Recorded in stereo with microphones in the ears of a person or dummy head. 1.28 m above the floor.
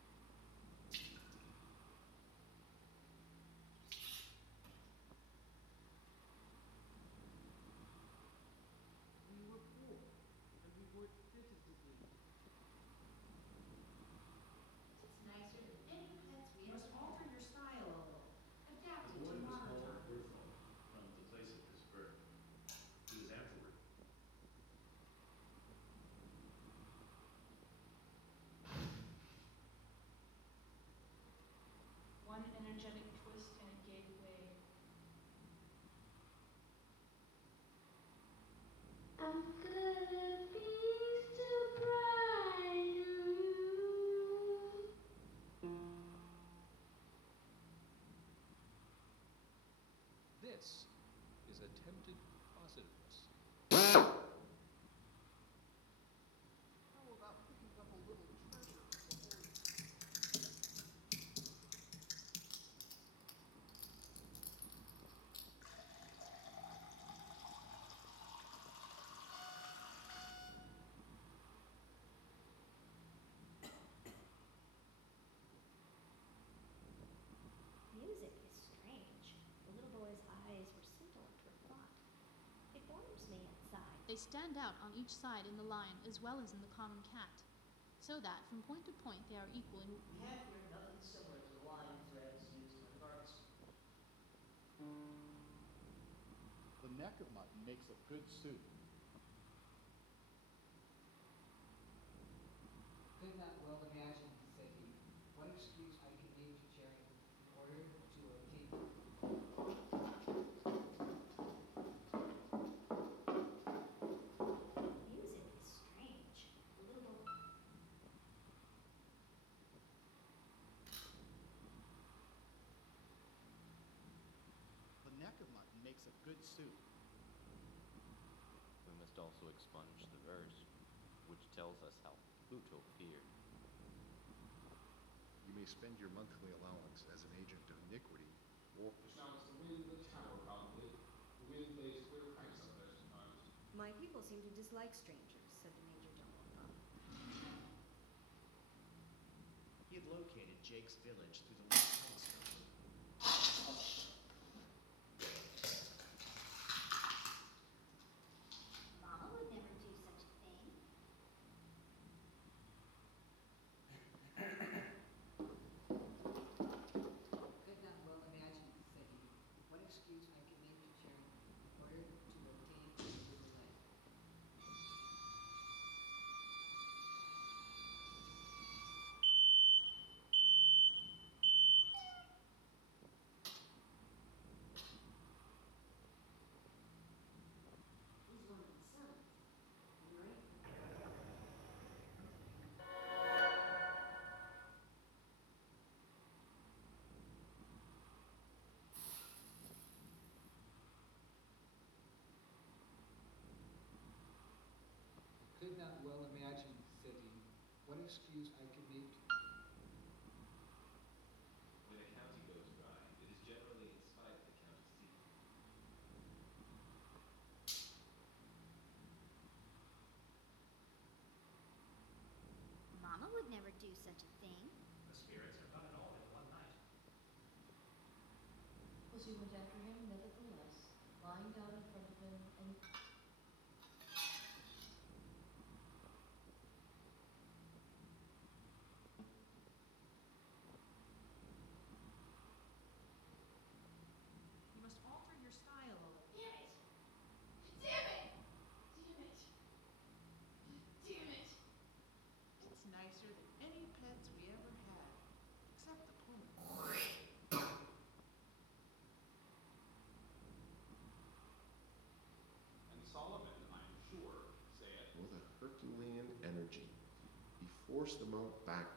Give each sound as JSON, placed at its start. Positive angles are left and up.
{"t": 0.9, "sound": "a splash", "side_deg": -60, "distance_m": 3.5}
{"t": 4.0, "sound": "a squeak", "side_deg": -80, "distance_m": 4.0}
{"t": 9.2, "sound": "a woman speaking", "side_deg": 75, "distance_m": 1.5}
{"t": 15.0, "sound": "a woman speaking", "side_deg": 70, "distance_m": 7.5}
{"t": 16.6, "sound": "a woman speaking", "side_deg": 60, "distance_m": 6.0}
{"t": 19.0, "sound": "a man speaking", "side_deg": 55, "distance_m": 6.5}
{"t": 22.7, "sound": "a buzzer", "side_deg": 60, "distance_m": 7.0}
{"t": 28.6, "sound": "a thud", "side_deg": -10, "distance_m": 2.0}
{"t": 32.2, "sound": "a woman speaking", "side_deg": 5, "distance_m": 5.5}
{"t": 39.2, "sound": "singing", "side_deg": 20, "distance_m": 0.9}
{"t": 45.6, "sound": "a piano", "side_deg": -35, "distance_m": 0.8}
{"t": 50.4, "sound": "a man speaking", "side_deg": -15, "distance_m": 0.9}
{"t": 53.7, "sound": "a drill", "side_deg": 60, "distance_m": 0.6}
{"t": 56.9, "sound": "a woman speaking", "side_deg": -10, "distance_m": 1.5}
{"t": 58.5, "sound": "typing on a keyboard", "side_deg": 40, "distance_m": 1.7}
{"t": 62.5, "sound": "keys jangling", "side_deg": 20, "distance_m": 0.9}
{"t": 65.6, "sound": "a running tap", "side_deg": 70, "distance_m": 1.5}
{"t": 69.3, "sound": "an alarm", "side_deg": 75, "distance_m": 4.5}
{"t": 73.6, "sound": "a cough", "side_deg": 45, "distance_m": 3.0}
{"t": 77.9, "sound": "a woman speaking", "side_deg": -35, "distance_m": 1.6}
{"t": 84.1, "sound": "a woman speaking", "side_deg": 20, "distance_m": 0.6}
{"t": 90.1, "sound": "a man speaking", "side_deg": 15, "distance_m": 4.5}
{"t": 94.8, "sound": "a piano", "side_deg": 20, "distance_m": 1.8}
{"t": 96.8, "sound": "a man speaking", "side_deg": -30, "distance_m": 1.0}
{"t": 103.0, "sound": "a man speaking", "side_deg": 25, "distance_m": 8.0}
{"t": 108.7, "sound": "running footsteps", "side_deg": 40, "distance_m": 5.5}
{"t": 115.0, "sound": "a woman speaking", "side_deg": 40, "distance_m": 4.5}
{"t": 117.3, "sound": "a piano", "side_deg": 5, "distance_m": 2.5}
{"t": 120.9, "sound": "a camera shutter", "side_deg": -40, "distance_m": 2.5}
{"t": 125.0, "sound": "a man speaking", "side_deg": 80, "distance_m": 0.7}
{"t": 128.8, "sound": "a man speaking", "side_deg": 25, "distance_m": 0.5}
{"t": 135.4, "sound": "a man speaking", "side_deg": -65, "distance_m": 0.8}
{"t": 139.0, "sound": "a man speaking", "side_deg": -10, "distance_m": 5.0}
{"t": 143.7, "sound": "a woman speaking", "side_deg": -50, "distance_m": 1.0}
{"t": 146.9, "sound": "a drawer", "side_deg": 55, "distance_m": 8.0}
{"t": 149.9, "sound": "a man speaking", "side_deg": 65, "distance_m": 1.8}
{"t": 151.7, "sound": "breaking glass", "side_deg": -45, "distance_m": 0.7}
{"t": 153.2, "sound": "breathing", "side_deg": 40, "distance_m": 1.8}
{"t": 155.2, "sound": "tearing paper", "side_deg": 65, "distance_m": 3.5}
{"t": 158.9, "sound": "a woman speaking", "side_deg": 0, "distance_m": 7.0}
{"t": 163.9, "sound": "throat clearing", "side_deg": 25, "distance_m": 2.5}
{"t": 165.4, "sound": "running footsteps", "side_deg": -45, "distance_m": 3.0}
{"t": 167.5, "sound": "a man speaking", "side_deg": 85, "distance_m": 3.0}
{"t": 173.0, "sound": "a pop", "side_deg": 70, "distance_m": 3.5}
{"t": 174.6, "sound": "a violin", "side_deg": -30, "distance_m": 1.3}
{"t": 179.2, "sound": "a fire alarm", "side_deg": -20, "distance_m": 0.8}
{"t": 181.9, "sound": "a cat meowing", "side_deg": -45, "distance_m": 0.9}
{"t": 183.4, "sound": "a snare drum", "side_deg": -80, "distance_m": 3.5}
{"t": 184.8, "sound": "a snare drum", "side_deg": -15, "distance_m": 5.0}
{"t": 188.3, "sound": "a woman speaking", "side_deg": 75, "distance_m": 3.0}
{"t": 190.6, "sound": "breathing", "side_deg": -70, "distance_m": 1.7}
{"t": 192.8, "sound": "a whoosh", "side_deg": 50, "distance_m": 3.0}
{"t": 198.9, "sound": "a hiss", "side_deg": -35, "distance_m": 1.7}
{"t": 205.4, "sound": "a man speaking", "side_deg": -25, "distance_m": 2.5}
{"t": 209.3, "sound": "a piano", "side_deg": -75, "distance_m": 0.8}
{"t": 211.8, "sound": "a man speaking", "side_deg": 30, "distance_m": 9.5}
{"t": 217.7, "sound": "frying", "side_deg": 25, "distance_m": 4.5}
{"t": 222.9, "sound": "a woman speaking", "side_deg": -60, "distance_m": 0.6}
{"t": 225.1, "sound": "a man speaking", "side_deg": 70, "distance_m": 6.5}
{"t": 229.1, "sound": "a woman speaking", "side_deg": -10, "distance_m": 5.5}
{"t": 232.8, "sound": "dishes clattering", "side_deg": -30, "distance_m": 1.6}
{"t": 239.2, "sound": "a guitar", "side_deg": 30, "distance_m": 1.7}
{"t": 244.7, "sound": "a woman speaking", "side_deg": 60, "distance_m": 2.0}
{"t": 246.3, "sound": "a shout", "side_deg": 65, "distance_m": 8.5}
{"t": 252.6, "sound": "a woman speaking", "side_deg": 80, "distance_m": 1.6}
{"t": 256.6, "sound": "throat clearing", "side_deg": -60, "distance_m": 4.0}
{"t": 262.9, "sound": "a man speaking", "side_deg": -25, "distance_m": 3.5}
{"t": 265.1, "sound": "a man speaking", "side_deg": -50, "distance_m": 1.2}